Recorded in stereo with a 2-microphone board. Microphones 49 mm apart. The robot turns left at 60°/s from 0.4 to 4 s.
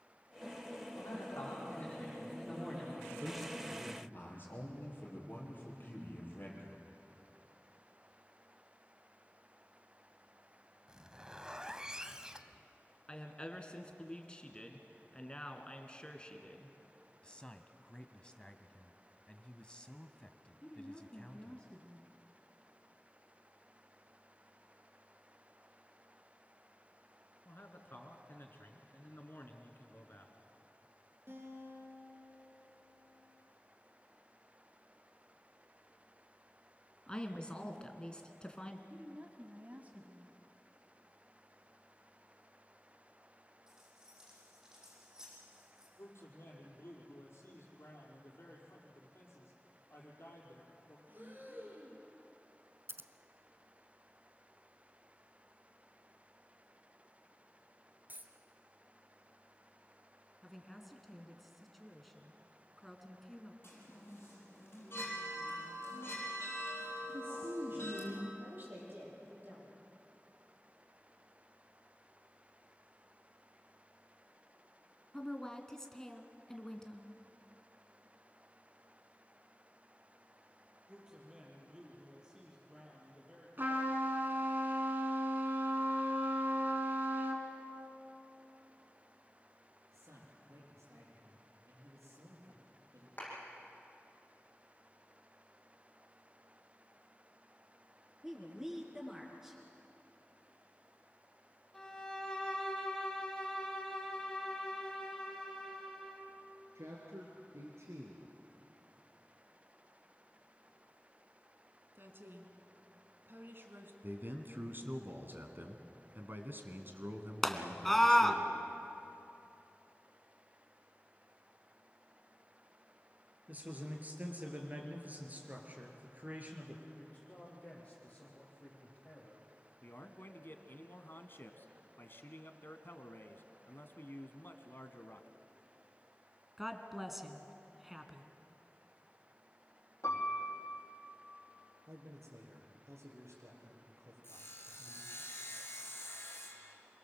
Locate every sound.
0.9 s a man speaking: 95° left, 8.5 m; by 2.9 s 25° right, 8.5 m
3.0 s a man speaking: 160° right, 6.5 m; by 6.8 s 140° left, 6.5 m
10.9 s a zipper: 15° right (ahead or behind), 1.0 m
13.1 s a woman speaking: 20° left (ahead or behind), 2.5 m
17.2 s a man speaking: 20° left (ahead or behind), 1.3 m
20.6 s a woman speaking: 20° left (ahead or behind), 1.7 m
27.4 s a man speaking: 45° left (ahead or behind), 3 m
31.3 s a guitar: 55° right (ahead or behind), 5 m
37.1 s a woman speaking: 20° left (ahead or behind), 2 m
38.9 s a woman speaking: 35° right (ahead or behind), 1.3 m
43.7 s keys jangling: 15° right (ahead or behind), 7 m
46.0 s a man speaking: 60° left (ahead or behind), 5.5 m
51.1 s breathing: 40° right (ahead or behind), 4 m
52.9 s scissors: 55° right (ahead or behind), 1.0 m
58.1 s a dropped coin: 40° right (ahead or behind), 1.9 m
60.4 s a woman speaking: centre (ahead or behind), 2.5 m
63.6 s a chime: 55° left (ahead or behind), 6 m
67.1 s a woman speaking: 50° right (ahead or behind), 4.5 m
68.4 s a woman speaking: 40° right (ahead or behind), 8 m
75.1 s a woman speaking: 10° left (ahead or behind), 1.9 m
80.9 s a man speaking: 15° right (ahead or behind), 4.5 m
83.6 s a trumpet: 45° right (ahead or behind), 2.5 m
89.9 s a man speaking: 80° right, 7 m
93.2 s a clap: 35° left (ahead or behind), 10 m
98.2 s a woman speaking: 5° right (ahead or behind), 3.5 m
101.7 s a violin: 10° left (ahead or behind), 5 m
106.8 s a man speaking: 70° right (ahead or behind), 3 m
112.0 s a woman speaking: 50° right (ahead or behind), 2.5 m
114.0 s a man speaking: 45° right (ahead or behind), 2 m
117.4 s a scream: 5° left (ahead or behind), 2 m
123.5 s a man speaking: 35° right (ahead or behind), 3.5 m
127.0 s a man speaking: 30° left (ahead or behind), 7.5 m
129.8 s a man speaking: 50° left (ahead or behind), 1.6 m
136.6 s a woman speaking: 5° right (ahead or behind), 2 m
140.0 s a piano: 80° left, 4 m
141.9 s a man speaking: 75° right (ahead or behind), 5 m
144.2 s sawing: 50° left (ahead or behind), 3 m